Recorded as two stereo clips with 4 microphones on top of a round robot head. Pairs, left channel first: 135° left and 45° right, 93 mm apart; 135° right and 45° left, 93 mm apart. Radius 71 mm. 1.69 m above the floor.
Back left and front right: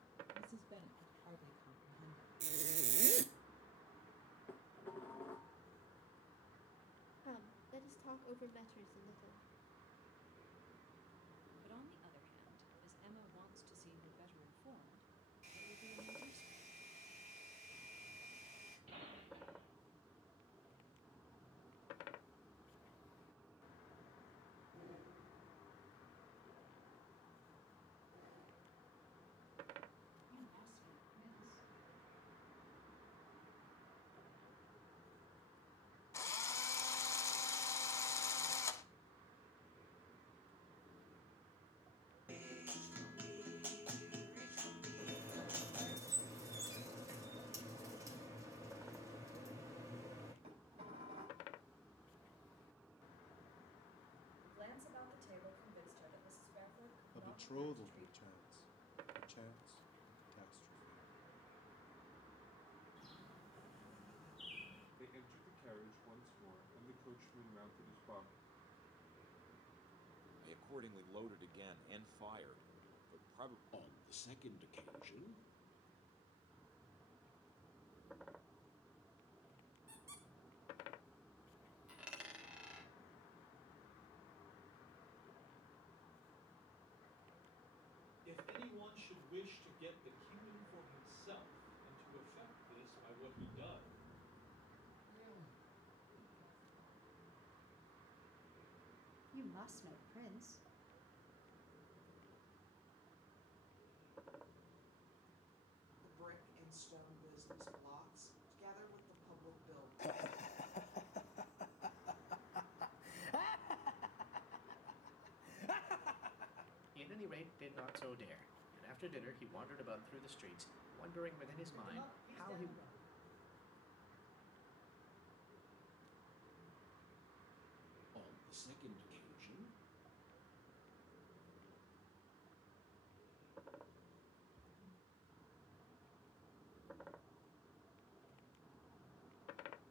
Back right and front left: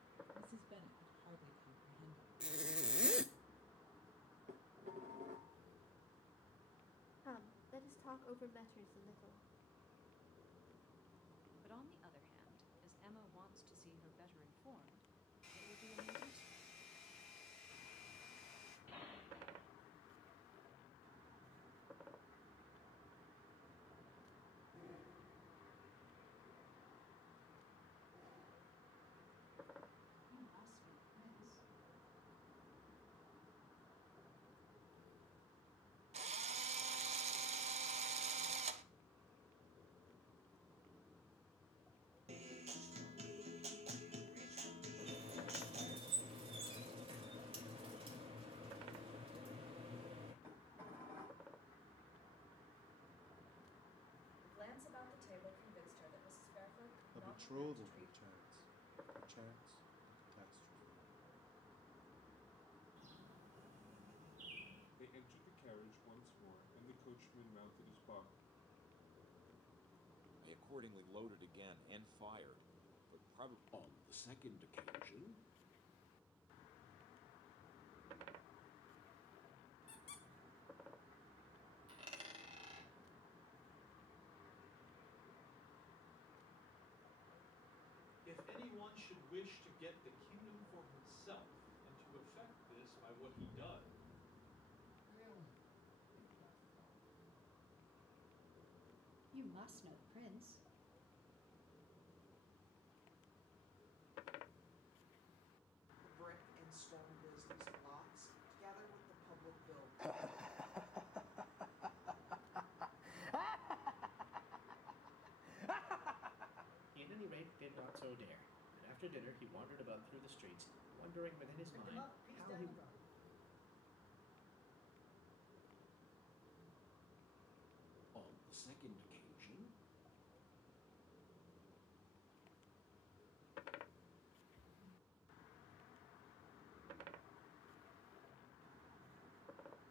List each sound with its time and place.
0.3 s a woman speaking: 10° left, 0.9 m
2.4 s a zipper: 35° right, 0.6 m
4.5 s dishes clattering: 60° left, 1.7 m
7.2 s a woman speaking: 155° left, 1.0 m
11.6 s a woman speaking: 35° right, 1.1 m
15.4 s a hair dryer: 50° right, 2.5 m
18.9 s a gunshot: 25° right, 6 m
24.7 s breathing: 35° right, 4.5 m
30.3 s a woman speaking: 15° right, 8 m
36.1 s a drill: 70° left, 0.7 m
42.3 s a guitar: 25° left, 1.6 m
45.0 s a squeak: 15° left, 2 m
50.4 s dishes clattering: 20° right, 8 m
54.4 s a woman speaking: 50° right, 6 m
57.1 s a man speaking: 95° left, 1.1 m
63.0 s a bird: 45° left, 2.5 m
65.0 s a man speaking: 130° right, 2 m
70.4 s a man speaking: straight ahead, 0.5 m
73.7 s a man speaking: 155° left, 1.0 m
79.9 s a squeak: 110° right, 2.5 m
81.9 s a dropped coin: 30° left, 1.4 m
88.2 s a man speaking: 55° right, 6 m
93.2 s an explosion: 10° right, 7.5 m
95.1 s a man speaking: 30° right, 7.5 m
99.3 s a woman speaking: 15° left, 2 m
106.0 s a woman speaking: 35° right, 6 m
110.0 s laughter: 130° left, 0.5 m
117.0 s a man speaking: 40° left, 2.5 m
121.7 s a man speaking: 55° right, 6.5 m
128.1 s a man speaking: 60° right, 3 m
134.6 s a splash: 25° left, 0.7 m